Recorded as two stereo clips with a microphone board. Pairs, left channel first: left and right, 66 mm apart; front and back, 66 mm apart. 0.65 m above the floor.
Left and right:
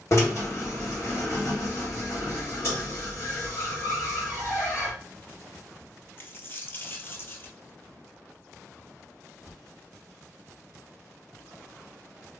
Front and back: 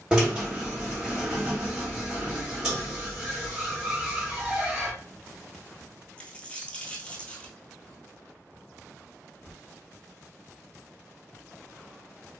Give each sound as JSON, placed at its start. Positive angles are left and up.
{"t": 0.1, "sound": "a drill", "azimuth_deg": 105, "distance_m": 1.4}
{"t": 6.2, "sound": "a dropped coin", "azimuth_deg": 55, "distance_m": 0.8}
{"t": 9.3, "sound": "a whoosh", "azimuth_deg": 45, "distance_m": 1.8}